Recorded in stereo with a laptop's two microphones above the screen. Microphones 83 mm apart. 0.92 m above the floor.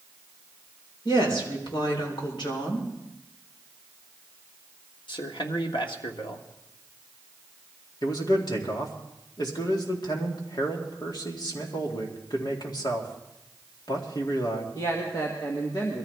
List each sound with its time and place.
1.1 s a woman speaking: 70° left (ahead or behind), 3.5 m
5.1 s a man speaking: 75° left (ahead or behind), 1.7 m
8.0 s a man speaking: 55° left (ahead or behind), 2 m
14.8 s a man speaking: 50° left (ahead or behind), 1.5 m